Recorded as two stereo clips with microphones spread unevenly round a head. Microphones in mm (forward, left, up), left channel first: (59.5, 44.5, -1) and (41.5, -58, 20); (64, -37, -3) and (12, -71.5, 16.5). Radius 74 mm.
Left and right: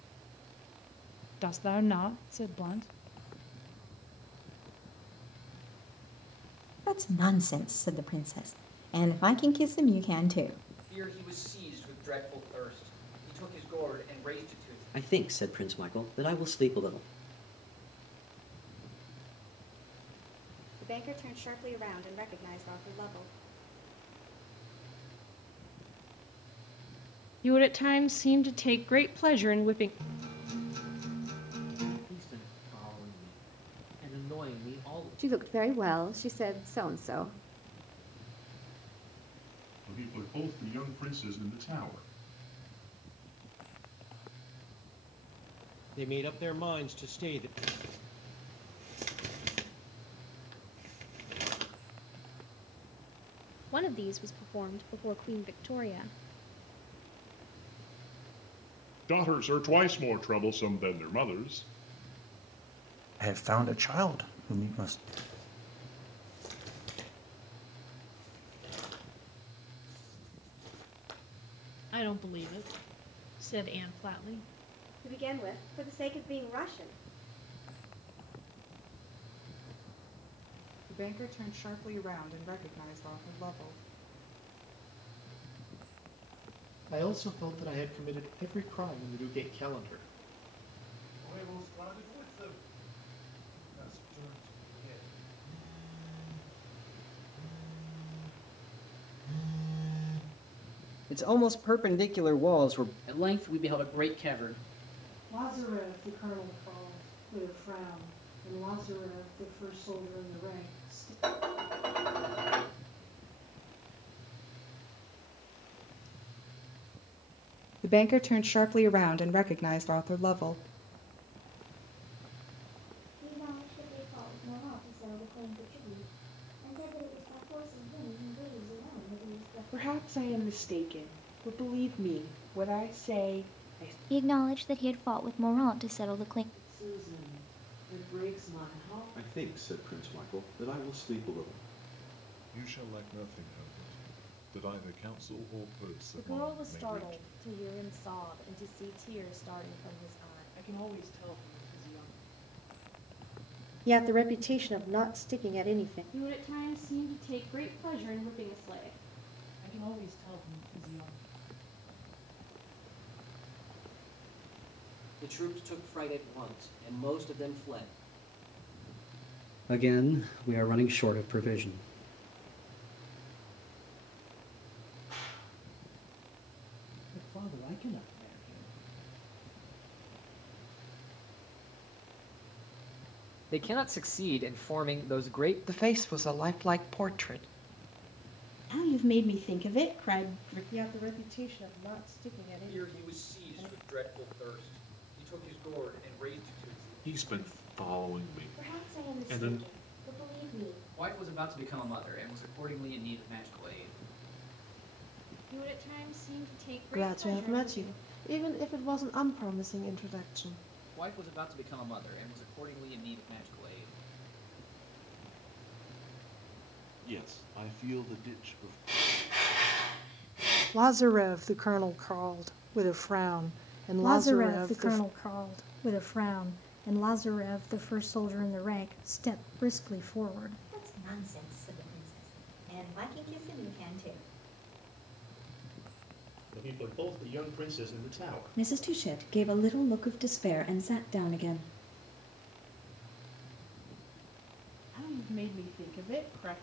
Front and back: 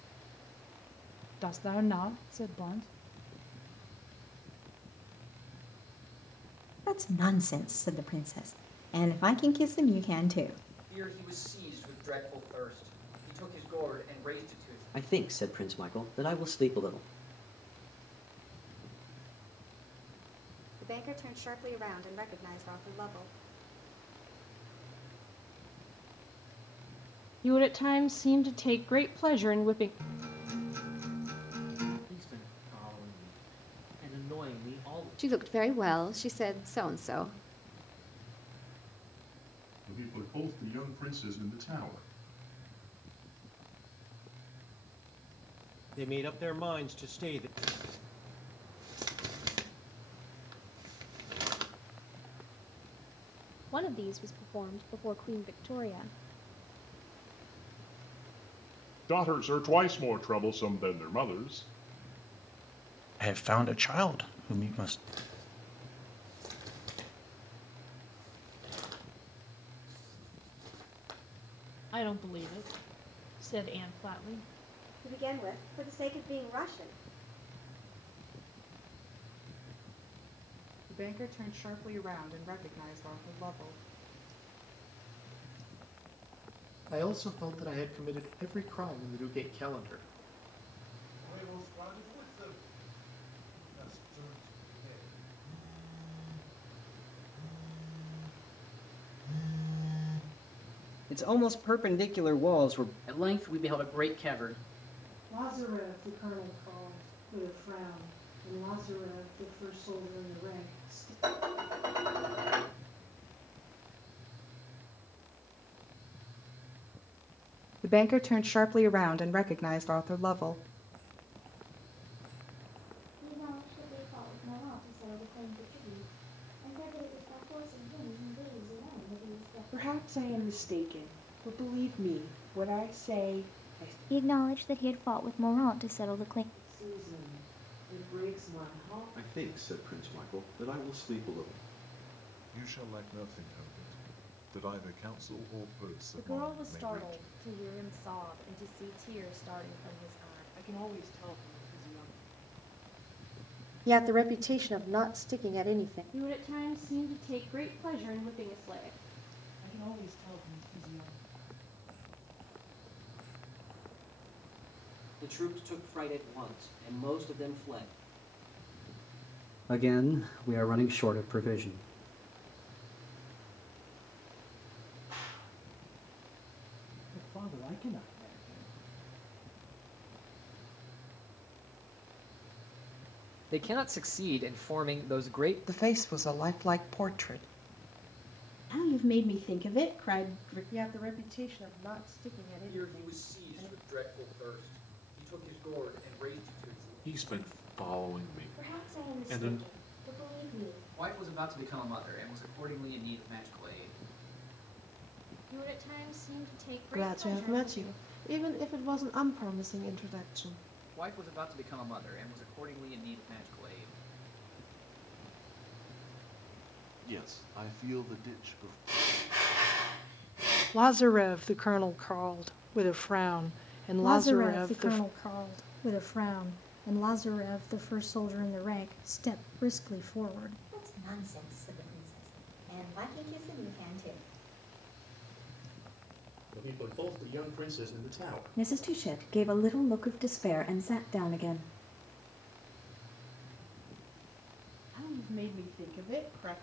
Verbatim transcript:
"Dost thou not?" said Blunt. "That's nonsense," said the Princess, "and if I can kiss him you can too." Here he was seized with dreadful thirst. He took his gourd and raised it to his "I think," said Prince Michael, "that I will sleep a little." The banker turned sharply around and recognized Arthur Lovell. He would at times seem to take great pleasure in whipping. He's been following me and annoying me all. She looked very well. She said so and so. He put both the young princes in the tower. They made up their minds to stay there. One of these was performed before Queen Victoria. Daughters are twice more troublesome than their mothers. I have found a child whom you must... I don't believe it, said Anne flatly. To begin with, for the sake of being Russian. The banker turned sharply around and recognized Arthur Lovell. I also felt that I had committed every crime in the Newgate calendar. Nuevos rendezvous, that's turned head. Its almost perpendicular walls were... At length we beheld a great cavern. Lazarev, the colonel called, with a frown, and Lazarev, the first soldier in the rank, The banker turned sharply around and recognized Arthur Lovell. He acknowledged that they fought with Marat to settle the claim for tribute, and said that it was by force of limbs and braves alone that he was kept. Perhaps I am mistaken, but believe me, what I say... I... He acknowledged that he had fought with Marat to settle the claim. Susan, it breaks my heart. I think, said Prince Michael, that I will sleep a little. You shall lack nothing, Herbert, that either counsel or first. The girl was startled to hear him sob and to see tears starting from his eyes. I can always tell from the physiognomy. He had the reputation of not sticking at anything. He would at times seem to take great pleasure in whipping a slave. I can always tell from the physiognomy. The troops took fright at once, and most of them fled. Again, we are running short of provision. But father, I cannot marry him. They cannot succeed in forming those great... The face was a lifelike portrait. Now you've made me think of it, cried Rick. He had the reputation of not sticking at it. Here he was seized with dreadful thirst. He took his gourd and raised it to his lips. He's been following me. Perhaps I am mistaken, then... but believe me. Wife was about to become a mother and was accordingly in need of magical aid. He would at times seem to take great Glad to have met you, even if it was an unpromising introduction. Wife was about to become a mother and was accordingly in need of magical aid. Yes, I feel the ditch before. Lazarev, the colonel called, with a frown, and Lazarev, Lazarev the, the colonel called, with a frown, and Lazarev, the first soldier in the rank, stepped briskly forward. That's nonsense, said the princess, and if I can kiss him, you can too. He put both the young princes in the tower. Missus Touchette gave a little look of despair and sat down again. Now you've made me think of it,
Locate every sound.
1.4 s a woman speaking: 65° left, 0.6 m
6.9 s a woman speaking: 35° left, 0.8 m
10.9 s a man speaking: 175° right, 6 m
14.9 s a man speaking: 85° left, 1.2 m
20.8 s a woman speaking: 150° right, 1.3 m
27.4 s a woman speaking: 95° left, 0.5 m
30.0 s a guitar: 145° right, 2.5 m
32.1 s a man speaking: 160° left, 1.6 m
35.2 s a woman speaking: 85° right, 0.7 m
39.9 s a man speaking: 160° right, 8.5 m
46.0 s a man speaking: 125° left, 0.9 m
47.6 s a man speaking: 150° right, 1.0 m
53.7 s a woman speaking: 85° left, 0.5 m
59.1 s a man speaking: 95° left, 1.0 m
63.2 s a man speaking: 55° right, 0.8 m
65.1 s a man speaking: 140° right, 4 m
71.9 s a woman speaking: 90° left, 0.8 m
75.0 s a woman speaking: 175° left, 4.5 m
80.9 s a woman speaking: 150° left, 1.9 m
86.9 s a man speaking: 125° left, 3 m
91.2 s a man speaking: 170° right, 9 m
95.4 s a phone buzzing: 175° left, 7 m
101.1 s a man speaking: 25° left, 0.6 m
103.1 s a man speaking: 120° left, 1.7 m
105.3 s a woman speaking: straight behind, 4.5 m
111.2 s dishes clattering: 175° left, 5.5 m
117.8 s a woman speaking: 125° left, 0.6 m
123.2 s a woman speaking: 145° right, 6.5 m
129.7 s a woman speaking: straight behind, 2.5 m
134.1 s a woman speaking: 20° right, 0.6 m
136.5 s a woman speaking: straight behind, 5.5 m
139.2 s a man speaking: 160° left, 2 m
142.5 s a man speaking: 135° right, 1.2 m
146.2 s a woman speaking: 155° left, 1.6 m
150.6 s a woman speaking: 110° left, 3 m
153.9 s a woman speaking: 140° right, 0.9 m
156.1 s a woman speaking: 150° left, 3 m
159.6 s a woman speaking: 155° right, 9 m
165.2 s a man speaking: 155° left, 4.5 m
169.7 s a man speaking: 110° left, 0.7 m
175.1 s a gunshot: 165° left, 5 m
177.1 s a man speaking: 110° left, 1.9 m
183.5 s a man speaking: 160° left, 0.6 m
185.7 s a woman speaking: 5° right, 1.0 m
188.7 s a woman speaking: 55° left, 1.1 m
190.7 s a woman speaking: 120° left, 3.5 m
192.7 s a man speaking: 175° left, 6.5 m
197.1 s a man speaking: 80° left, 1.7 m
198.6 s a woman speaking: 160° right, 4 m
201.0 s a man speaking: 160° right, 6 m
205.5 s a woman speaking: 140° right, 1.7 m
206.9 s a woman speaking: 155° left, 1.0 m
211.0 s a man speaking: 140° left, 1.6 m
217.1 s a man speaking: 150° right, 0.9 m
218.9 s breathing: 175° left, 5 m
220.7 s a woman speaking: 40° right, 0.5 m
224.0 s a woman speaking: 15° left, 0.5 m
230.7 s a woman speaking: straight behind, 7 m
236.6 s a man speaking: 145° right, 5.5 m
238.6 s a woman speaking: 115° left, 2.0 m
244.9 s a woman speaking: straight behind, 2 m